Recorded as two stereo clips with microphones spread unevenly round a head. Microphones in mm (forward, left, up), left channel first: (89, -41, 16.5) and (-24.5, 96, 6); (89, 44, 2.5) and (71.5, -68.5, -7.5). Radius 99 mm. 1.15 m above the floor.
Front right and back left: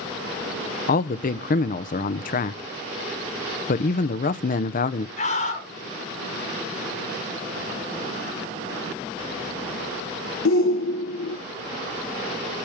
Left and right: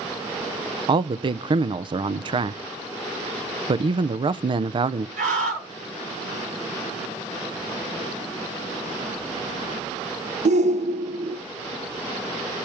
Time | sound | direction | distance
0.9 | a man speaking | 85° right | 0.5 m
5.2 | a scream | 105° right | 4.5 m
10.4 | a shout | 80° right | 0.9 m